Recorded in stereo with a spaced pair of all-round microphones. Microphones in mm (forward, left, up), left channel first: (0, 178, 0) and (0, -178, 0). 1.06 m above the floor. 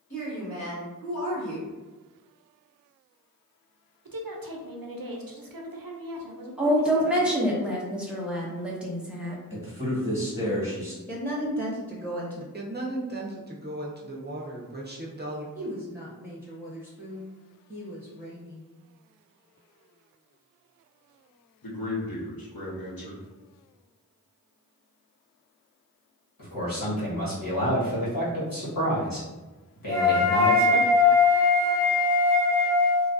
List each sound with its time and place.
0.1 s a woman speaking: 55° left (ahead or behind), 1.9 m
4.0 s a woman speaking: 70° right (ahead or behind), 0.6 m
6.6 s a woman speaking: 5° right (ahead or behind), 0.6 m
9.5 s a man speaking: 20° left (ahead or behind), 1.1 m
11.1 s a woman speaking: 5° left (ahead or behind), 0.5 m
12.5 s a woman speaking: 30° right (ahead or behind), 0.5 m
15.6 s a woman speaking: 5° right (ahead or behind), 0.7 m
21.6 s a man speaking: 75° left (ahead or behind), 0.9 m
26.4 s a man speaking: 70° left (ahead or behind), 1.4 m
29.9 s a flute: 10° left (ahead or behind), 0.6 m